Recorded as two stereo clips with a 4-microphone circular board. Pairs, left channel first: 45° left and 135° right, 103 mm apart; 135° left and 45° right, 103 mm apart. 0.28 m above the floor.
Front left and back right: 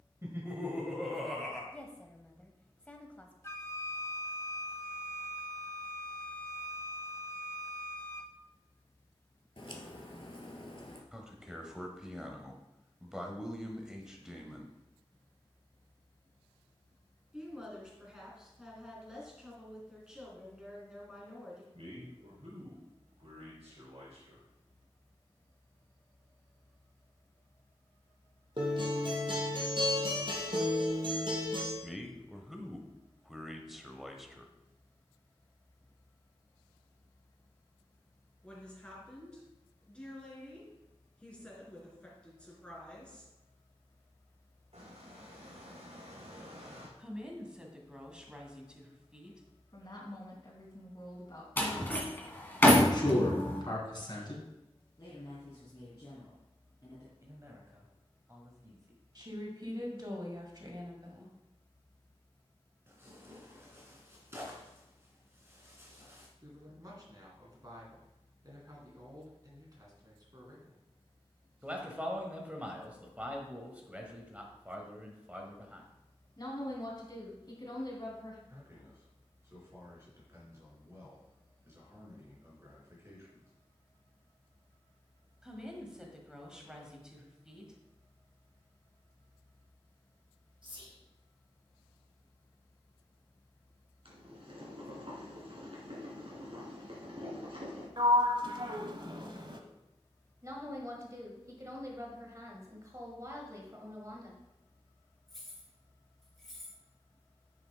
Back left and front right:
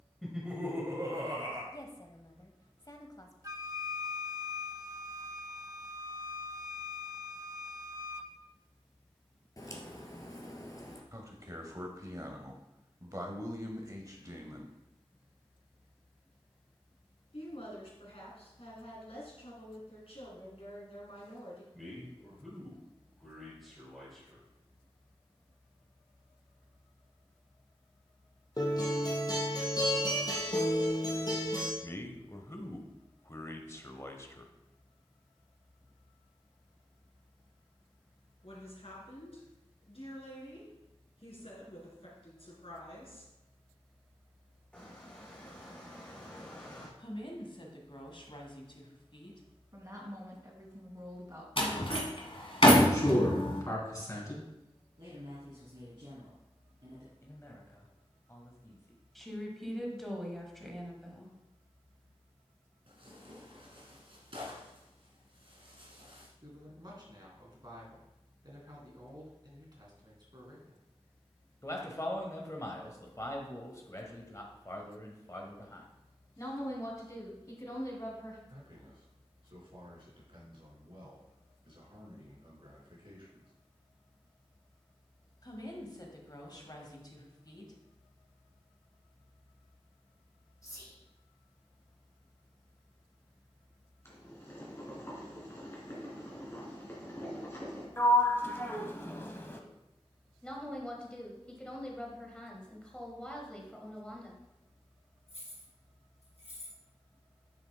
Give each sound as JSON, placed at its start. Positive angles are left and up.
{"t": 0.2, "sound": "laughter", "azimuth_deg": -140, "distance_m": 1.5}
{"t": 1.7, "sound": "a woman speaking", "azimuth_deg": 115, "distance_m": 1.1}
{"t": 3.4, "sound": "a flute", "azimuth_deg": -5, "distance_m": 0.7}
{"t": 9.6, "sound": "a crack", "azimuth_deg": 80, "distance_m": 1.3}
{"t": 11.1, "sound": "a man speaking", "azimuth_deg": -55, "distance_m": 1.0}
{"t": 17.3, "sound": "a woman speaking", "azimuth_deg": 140, "distance_m": 3.0}
{"t": 21.7, "sound": "a man speaking", "azimuth_deg": -135, "distance_m": 4.0}
{"t": 28.6, "sound": "a guitar", "azimuth_deg": -175, "distance_m": 2.0}
{"t": 31.8, "sound": "a man speaking", "azimuth_deg": 140, "distance_m": 0.9}
{"t": 38.4, "sound": "a woman speaking", "azimuth_deg": 125, "distance_m": 3.0}
{"t": 44.7, "sound": "a squeak", "azimuth_deg": -145, "distance_m": 2.0}
{"t": 47.0, "sound": "a woman speaking", "azimuth_deg": 145, "distance_m": 1.7}
{"t": 49.7, "sound": "a woman speaking", "azimuth_deg": 5, "distance_m": 3.0}
{"t": 51.6, "sound": "a door slam", "azimuth_deg": 115, "distance_m": 1.6}
{"t": 52.9, "sound": "a man speaking", "azimuth_deg": 80, "distance_m": 3.0}
{"t": 55.0, "sound": "a man speaking", "azimuth_deg": -10, "distance_m": 3.0}
{"t": 57.2, "sound": "a man speaking", "azimuth_deg": -175, "distance_m": 1.5}
{"t": 59.1, "sound": "a woman speaking", "azimuth_deg": -140, "distance_m": 1.8}
{"t": 62.9, "sound": "tearing paper", "azimuth_deg": -70, "distance_m": 2.0}
{"t": 66.4, "sound": "a man speaking", "azimuth_deg": -90, "distance_m": 3.0}
{"t": 71.6, "sound": "a man speaking", "azimuth_deg": 160, "distance_m": 1.3}
{"t": 76.4, "sound": "a woman speaking", "azimuth_deg": 85, "distance_m": 3.0}
{"t": 78.5, "sound": "a man speaking", "azimuth_deg": -75, "distance_m": 4.0}
{"t": 85.4, "sound": "a woman speaking", "azimuth_deg": 145, "distance_m": 1.7}
{"t": 90.6, "sound": "whispering", "azimuth_deg": -170, "distance_m": 3.0}
{"t": 94.0, "sound": "boiling", "azimuth_deg": -160, "distance_m": 2.5}
{"t": 98.0, "sound": "a sliding door", "azimuth_deg": -160, "distance_m": 0.9}
{"t": 100.4, "sound": "a woman speaking", "azimuth_deg": -155, "distance_m": 1.5}
{"t": 105.3, "sound": "keys jangling", "azimuth_deg": 130, "distance_m": 3.0}